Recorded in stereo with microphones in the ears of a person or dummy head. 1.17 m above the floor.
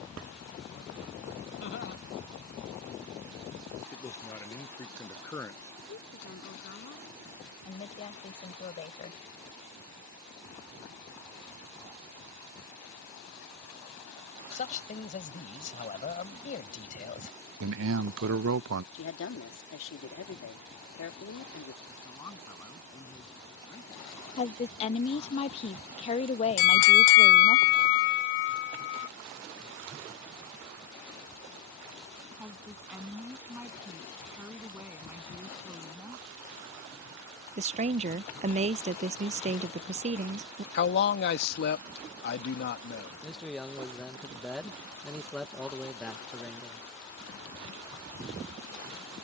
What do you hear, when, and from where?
1.6 s laughter: 70° left (ahead or behind)
3.9 s a man speaking: 10° left (ahead or behind)
5.9 s a woman speaking: 50° left (ahead or behind)
7.7 s a woman speaking: 30° left (ahead or behind)
14.5 s a man speaking: 50° left (ahead or behind)
17.6 s a man speaking: 65° right (ahead or behind)
18.9 s a woman speaking: 85° left
21.9 s a man speaking: 15° left (ahead or behind)
24.4 s a woman speaking: 40° left (ahead or behind)
26.6 s a bell: 45° left (ahead or behind)
32.4 s a woman speaking: 15° right (ahead or behind)
37.6 s a woman speaking: 40° right (ahead or behind)
40.7 s a man speaking: 65° left (ahead or behind)
43.2 s a man speaking: 5° left (ahead or behind)